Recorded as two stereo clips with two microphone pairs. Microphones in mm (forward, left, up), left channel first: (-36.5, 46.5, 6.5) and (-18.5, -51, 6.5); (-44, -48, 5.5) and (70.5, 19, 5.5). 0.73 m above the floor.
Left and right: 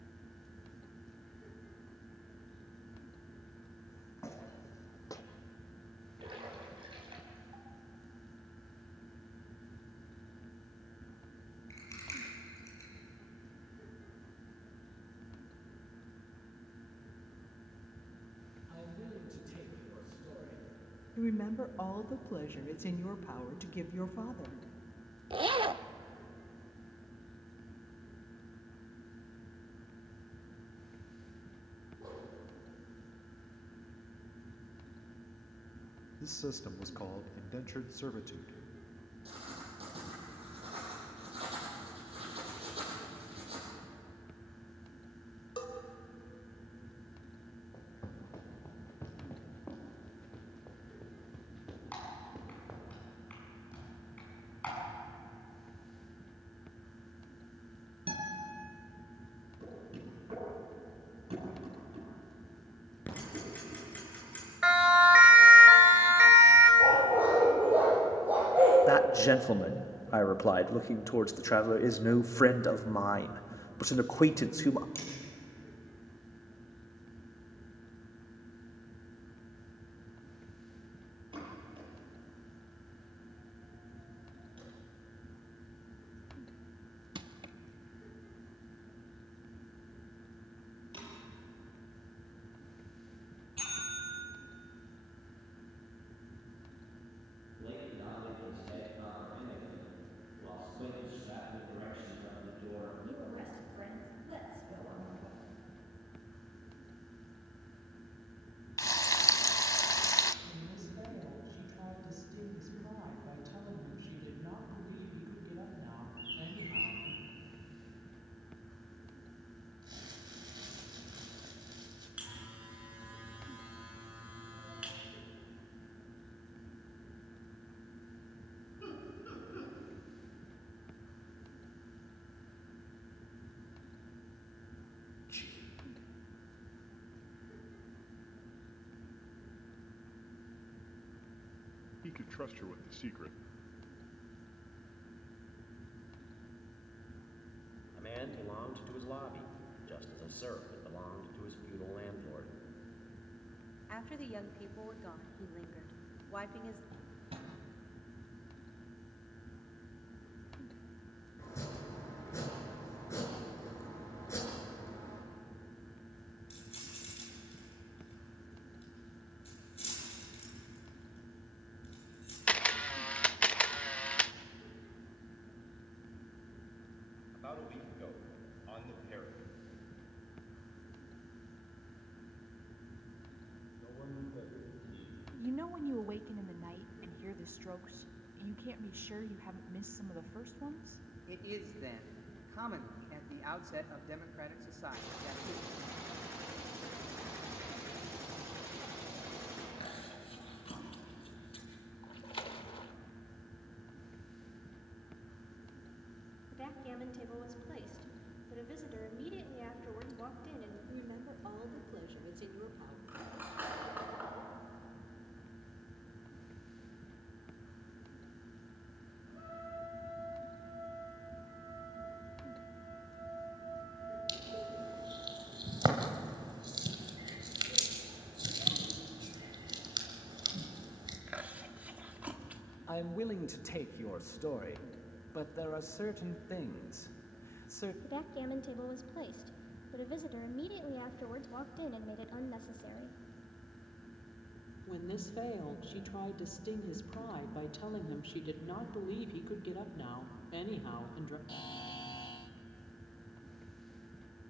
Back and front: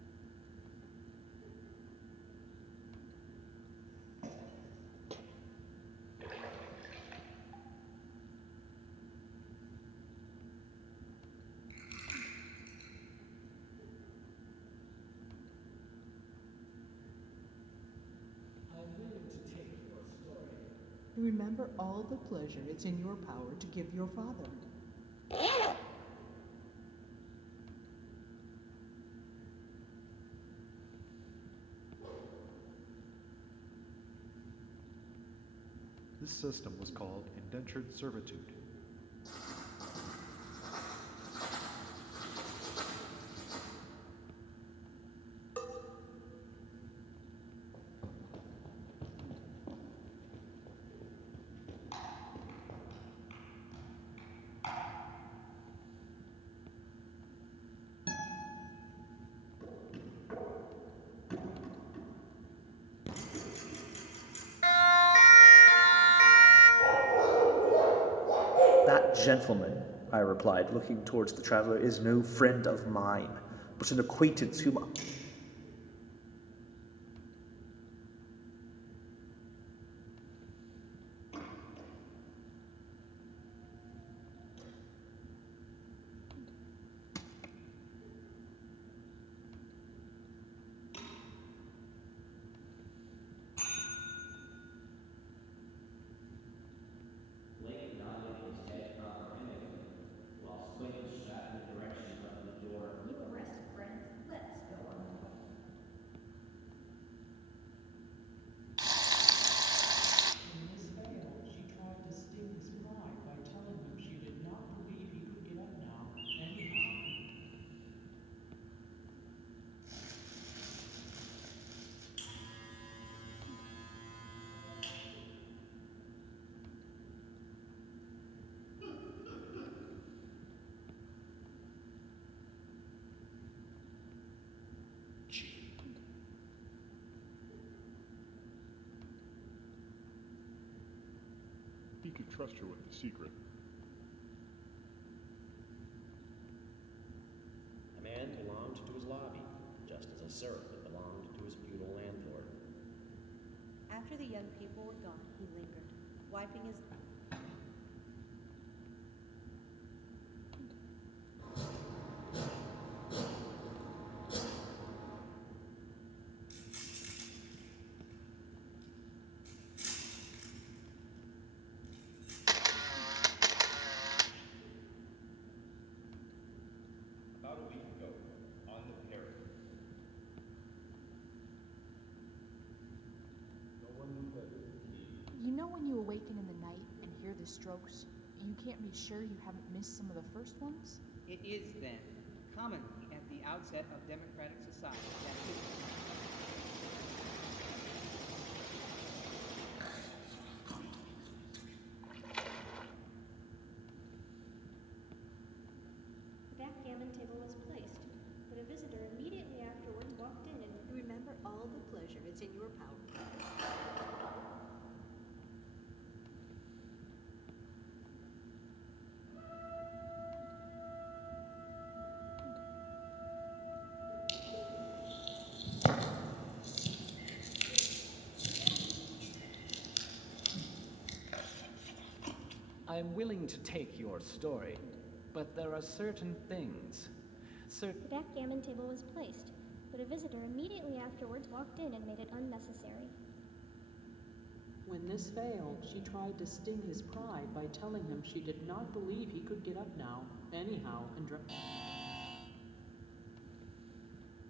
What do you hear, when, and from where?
3.9 s footsteps: 40° left, 2.5 m; by 5.2 s 55° left, 1.4 m
6.2 s a splash: 50° right, 4.5 m
11.7 s a rattle: 160° left, 7 m
18.7 s a man speaking: 10° right, 5.5 m
21.2 s a woman speaking: 55° left, 1.2 m
25.3 s a zipper: 110° right, 0.6 m
32.0 s a whoosh: 130° right, 9.5 m
36.2 s a man speaking: 90° left, 1.0 m
39.2 s writing: 90° right, 7 m
45.6 s a bell: 135° left, 4 m
47.7 s footsteps: 155° left, 4.5 m; by 52.8 s 160° right, 5.5 m
51.9 s typing on a keyboard: 175° left, 9 m
53.7 s a thud: 160° right, 10 m
58.1 s a guitar: 100° right, 4.5 m
59.6 s knocking: 65° right, 9 m
63.1 s ticking: 175° left, 7.5 m
64.6 s a siren: 160° right, 3 m; by 66.7 s 140° right, 2.5 m
66.8 s a dog barking: 155° right, 9.5 m
68.9 s a man speaking: 150° left, 0.9 m
75.0 s a dropped coin: 165° left, 7 m
81.3 s a pop: 110° right, 9 m
87.2 s crushing: 90° right, 0.8 m
90.9 s breaking glass: 110° right, 7.5 m
93.6 s a bell: 80° right, 8 m
97.6 s a man speaking: 105° right, 8 m
103.0 s a woman speaking: 90° right, 7.5 m
108.8 s frying: 70° left, 0.7 m
110.4 s a woman speaking: 130° right, 5 m
116.2 s a bird: 60° left, 2.5 m
119.8 s crumpling: 40° right, 4 m
122.2 s a buzzer: 155° right, 5 m
128.8 s laughter: 170° left, 9.5 m
135.3 s whispering: 40° left, 2 m
142.0 s a man speaking: 25° left, 0.6 m
147.9 s a man speaking: 25° left, 2.5 m
153.9 s a woman speaking: 25° left, 1.2 m
156.9 s a drawer: 70° right, 2.5 m
161.4 s chopping: 160° left, 5.5 m
166.5 s keys jangling: 110° left, 9.5 m
172.5 s a camera shutter: 40° left, 0.5 m
177.3 s a man speaking: 170° right, 4 m
183.8 s a man speaking: 85° left, 2.5 m
185.4 s a woman speaking: 20° right, 0.7 m
191.3 s a man speaking: 130° right, 1.3 m
194.9 s typing on a keyboard: 145° right, 9.5 m
199.8 s chewing: 90° left, 5 m
202.0 s a splash: 125° left, 0.9 m
206.5 s a woman speaking: 20° left, 2.5 m
210.9 s a woman speaking: 60° right, 1.7 m
213.1 s cutlery clinking: 150° right, 5 m
219.3 s a trumpet: 110° right, 7.5 m
224.3 s crushing: 120° right, 2.0 m
231.3 s chewing: 155° right, 1.4 m
232.9 s a man speaking: 100° left, 0.9 m
238.0 s a woman speaking: 70° left, 0.9 m
244.9 s a woman speaking: 85° left, 1.5 m
251.5 s a buzzer: 115° left, 0.9 m